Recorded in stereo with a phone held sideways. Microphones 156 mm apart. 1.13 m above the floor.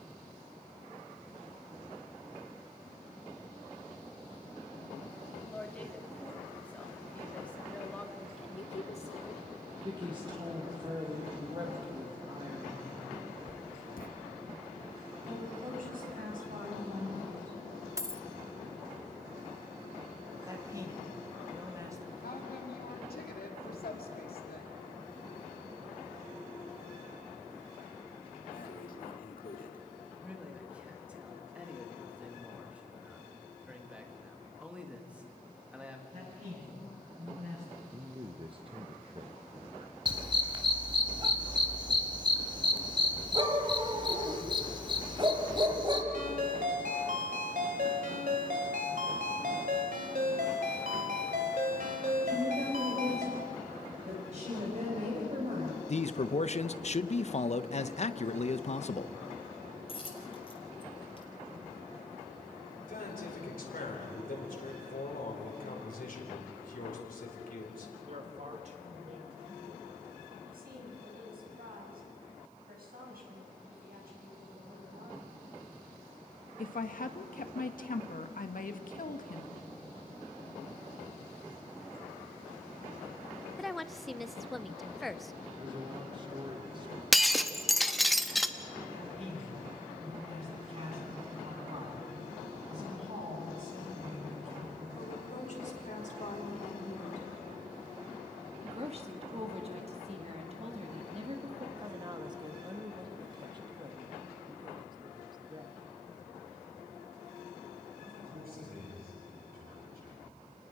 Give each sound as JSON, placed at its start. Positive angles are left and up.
{"t": 5.4, "sound": "a woman speaking", "side_deg": 10, "distance_m": 2.0}
{"t": 8.4, "sound": "a woman speaking", "side_deg": 45, "distance_m": 3.0}
{"t": 9.8, "sound": "a woman speaking", "side_deg": -30, "distance_m": 1.8}
{"t": 13.5, "sound": "writing", "side_deg": 75, "distance_m": 0.8}
{"t": 15.2, "sound": "a woman speaking", "side_deg": -65, "distance_m": 6.5}
{"t": 18.0, "sound": "a dropped coin", "side_deg": -20, "distance_m": 0.7}
{"t": 20.5, "sound": "a man speaking", "side_deg": -20, "distance_m": 1.9}
{"t": 22.2, "sound": "a woman speaking", "side_deg": 85, "distance_m": 2.5}
{"t": 28.5, "sound": "breathing", "side_deg": 70, "distance_m": 2.0}
{"t": 30.2, "sound": "a man speaking", "side_deg": -10, "distance_m": 1.8}
{"t": 36.1, "sound": "a man speaking", "side_deg": -55, "distance_m": 9.5}
{"t": 37.9, "sound": "a man speaking", "side_deg": -35, "distance_m": 0.8}
{"t": 40.0, "sound": "a dog barking", "side_deg": -30, "distance_m": 1.6}
{"t": 46.1, "sound": "a ringtone", "side_deg": -65, "distance_m": 2.0}
{"t": 52.2, "sound": "a woman speaking", "side_deg": -50, "distance_m": 5.0}
{"t": 55.9, "sound": "a man speaking", "side_deg": 50, "distance_m": 0.7}
{"t": 59.9, "sound": "a dropped coin", "side_deg": 35, "distance_m": 3.0}
{"t": 62.9, "sound": "a man speaking", "side_deg": 75, "distance_m": 4.5}
{"t": 68.1, "sound": "a man speaking", "side_deg": -50, "distance_m": 2.0}
{"t": 70.4, "sound": "a woman speaking", "side_deg": -80, "distance_m": 6.0}
{"t": 76.6, "sound": "a woman speaking", "side_deg": 65, "distance_m": 1.4}
{"t": 83.6, "sound": "a woman speaking", "side_deg": 0, "distance_m": 0.7}
{"t": 85.5, "sound": "a man speaking", "side_deg": -35, "distance_m": 2.5}
{"t": 87.1, "sound": "breaking glass", "side_deg": 0, "distance_m": 0.8}
{"t": 88.9, "sound": "a man speaking", "side_deg": -50, "distance_m": 9.5}
{"t": 94.9, "sound": "a woman speaking", "side_deg": 55, "distance_m": 4.0}
{"t": 98.6, "sound": "a woman speaking", "side_deg": -45, "distance_m": 1.5}
{"t": 101.8, "sound": "a woman speaking", "side_deg": -30, "distance_m": 1.2}
{"t": 108.0, "sound": "a man speaking", "side_deg": -85, "distance_m": 7.5}